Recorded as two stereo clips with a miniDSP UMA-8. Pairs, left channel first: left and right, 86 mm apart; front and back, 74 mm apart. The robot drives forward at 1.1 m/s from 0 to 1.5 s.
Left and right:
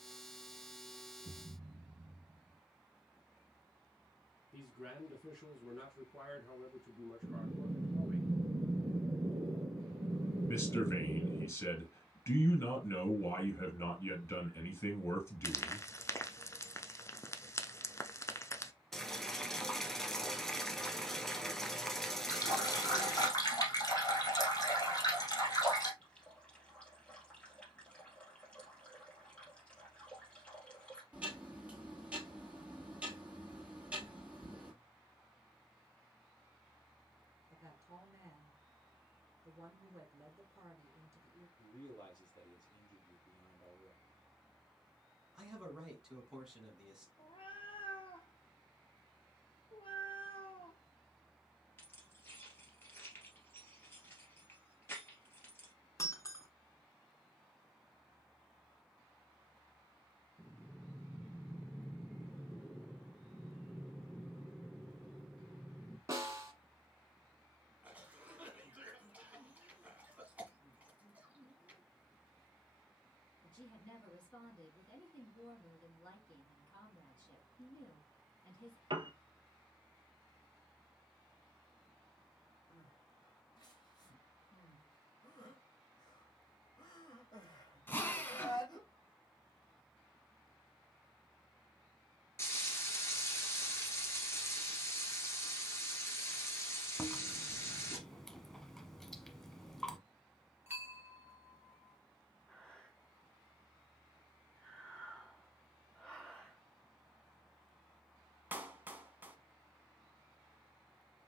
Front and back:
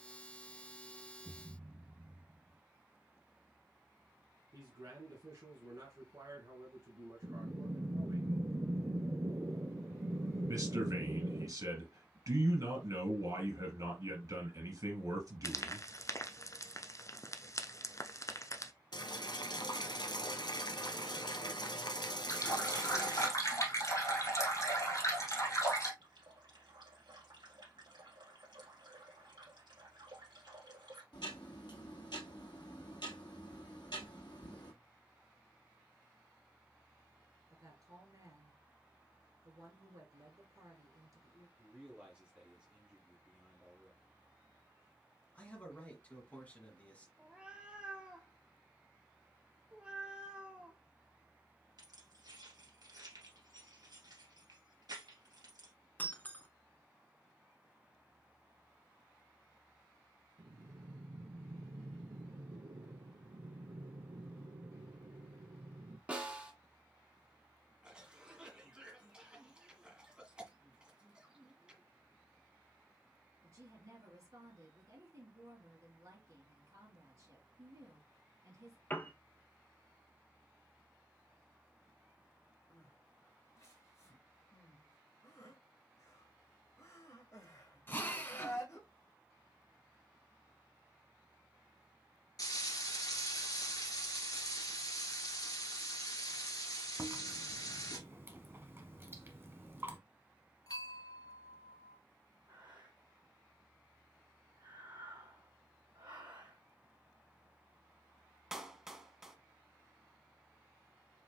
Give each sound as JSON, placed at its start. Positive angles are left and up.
{"t": 1.2, "sound": "a thud", "azimuth_deg": -90, "distance_m": 0.7}
{"t": 4.5, "sound": "a man speaking", "azimuth_deg": 180, "distance_m": 2.0}
{"t": 7.2, "sound": "breathing", "azimuth_deg": -130, "distance_m": 1.0}
{"t": 10.5, "sound": "a man speaking", "azimuth_deg": 150, "distance_m": 3.5}
{"t": 15.4, "sound": "frying", "azimuth_deg": 40, "distance_m": 0.6}
{"t": 18.9, "sound": "boiling", "azimuth_deg": 5, "distance_m": 0.9}
{"t": 22.3, "sound": "a running tap", "azimuth_deg": 45, "distance_m": 3.0}
{"t": 26.0, "sound": "a running tap", "azimuth_deg": 170, "distance_m": 2.0}
{"t": 31.1, "sound": "ticking", "azimuth_deg": -15, "distance_m": 1.9}
{"t": 37.5, "sound": "a woman speaking", "azimuth_deg": -145, "distance_m": 3.0}
{"t": 41.6, "sound": "a man speaking", "azimuth_deg": 110, "distance_m": 2.0}
{"t": 45.4, "sound": "a man speaking", "azimuth_deg": -20, "distance_m": 1.7}
{"t": 47.2, "sound": "a cat meowing", "azimuth_deg": 105, "distance_m": 0.8}
{"t": 51.8, "sound": "keys jangling", "azimuth_deg": 155, "distance_m": 2.0}
{"t": 56.0, "sound": "breaking glass", "azimuth_deg": 60, "distance_m": 1.1}
{"t": 60.4, "sound": "breathing", "azimuth_deg": 175, "distance_m": 0.7}
{"t": 66.1, "sound": "a snare drum", "azimuth_deg": -115, "distance_m": 1.6}
{"t": 67.8, "sound": "a cough", "azimuth_deg": -125, "distance_m": 1.7}
{"t": 73.4, "sound": "a woman speaking", "azimuth_deg": 160, "distance_m": 2.5}
{"t": 78.9, "sound": "a piano", "azimuth_deg": -65, "distance_m": 0.7}
{"t": 82.7, "sound": "crying", "azimuth_deg": 50, "distance_m": 2.5}
{"t": 87.9, "sound": "a drill", "azimuth_deg": 40, "distance_m": 1.0}
{"t": 92.4, "sound": "frying", "azimuth_deg": 35, "distance_m": 1.7}
{"t": 97.0, "sound": "chewing", "azimuth_deg": 170, "distance_m": 0.8}
{"t": 100.7, "sound": "a bell", "azimuth_deg": -30, "distance_m": 1.2}
{"t": 102.5, "sound": "breathing", "azimuth_deg": 170, "distance_m": 2.0}
{"t": 108.5, "sound": "a clap", "azimuth_deg": -105, "distance_m": 1.0}